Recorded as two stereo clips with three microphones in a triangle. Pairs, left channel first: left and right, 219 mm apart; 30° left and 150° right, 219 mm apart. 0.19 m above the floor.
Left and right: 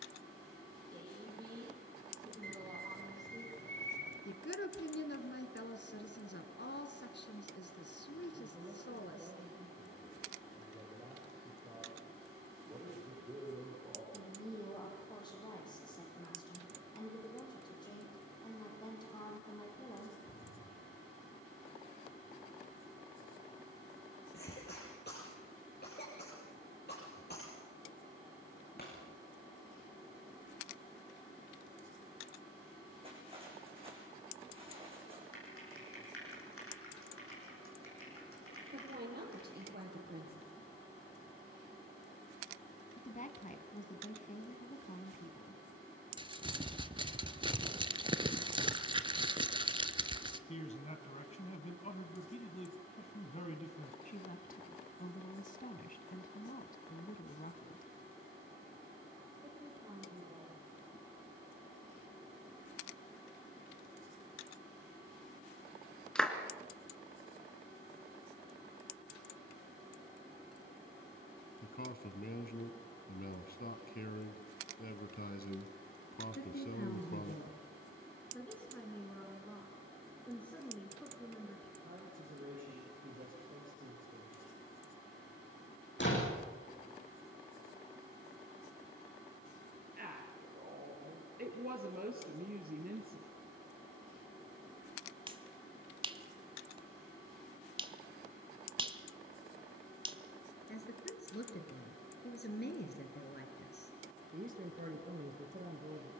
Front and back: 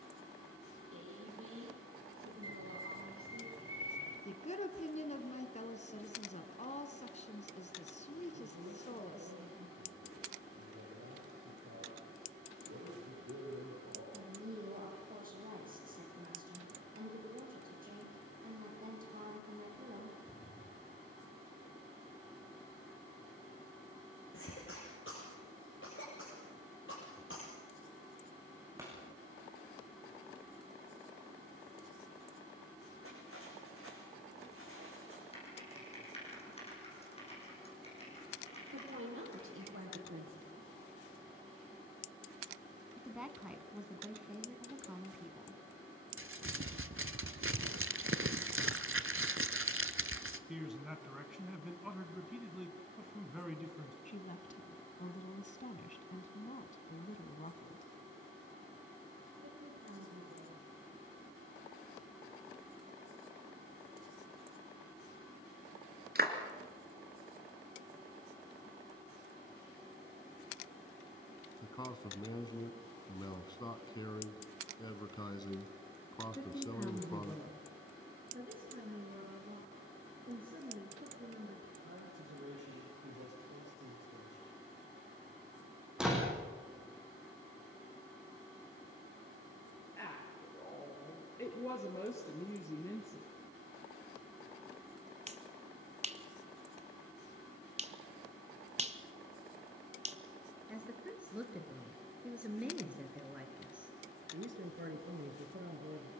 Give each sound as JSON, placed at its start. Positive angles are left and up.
{"t": 0.9, "sound": "a woman speaking", "azimuth_deg": -165, "distance_m": 7.0}
{"t": 2.4, "sound": "a bird", "azimuth_deg": 90, "distance_m": 3.0}
{"t": 4.2, "sound": "a woman speaking", "azimuth_deg": 80, "distance_m": 1.7}
{"t": 8.3, "sound": "a man speaking", "azimuth_deg": -165, "distance_m": 8.0}
{"t": 14.1, "sound": "a woman speaking", "azimuth_deg": 160, "distance_m": 8.0}
{"t": 20.2, "sound": "a splash", "azimuth_deg": 95, "distance_m": 8.5}
{"t": 24.3, "sound": "a cough", "azimuth_deg": 50, "distance_m": 4.5}
{"t": 28.8, "sound": "a pop", "azimuth_deg": 135, "distance_m": 9.5}
{"t": 33.0, "sound": "cutlery clinking", "azimuth_deg": -155, "distance_m": 7.5}
{"t": 35.3, "sound": "typing on a keyboard", "azimuth_deg": 90, "distance_m": 8.0}
{"t": 38.7, "sound": "a woman speaking", "azimuth_deg": -130, "distance_m": 7.0}
{"t": 43.0, "sound": "a woman speaking", "azimuth_deg": 125, "distance_m": 1.8}
{"t": 46.2, "sound": "crumpling", "azimuth_deg": -160, "distance_m": 0.9}
{"t": 50.5, "sound": "a man speaking", "azimuth_deg": 125, "distance_m": 2.0}
{"t": 54.0, "sound": "a woman speaking", "azimuth_deg": 65, "distance_m": 1.3}
{"t": 59.4, "sound": "a woman speaking", "azimuth_deg": -165, "distance_m": 7.5}
{"t": 66.2, "sound": "a clap", "azimuth_deg": 175, "distance_m": 2.5}
{"t": 71.6, "sound": "a man speaking", "azimuth_deg": 90, "distance_m": 1.4}
{"t": 76.3, "sound": "a woman speaking", "azimuth_deg": 105, "distance_m": 3.0}
{"t": 78.3, "sound": "a woman speaking", "azimuth_deg": 175, "distance_m": 3.0}
{"t": 81.8, "sound": "a man speaking", "azimuth_deg": -140, "distance_m": 6.0}
{"t": 86.0, "sound": "a door slam", "azimuth_deg": 125, "distance_m": 9.0}
{"t": 90.0, "sound": "a woman speaking", "azimuth_deg": -45, "distance_m": 3.0}
{"t": 95.3, "sound": "a finger snap", "azimuth_deg": -135, "distance_m": 1.1}
{"t": 100.7, "sound": "a woman speaking", "azimuth_deg": 125, "distance_m": 3.5}
{"t": 104.3, "sound": "a man speaking", "azimuth_deg": -135, "distance_m": 2.5}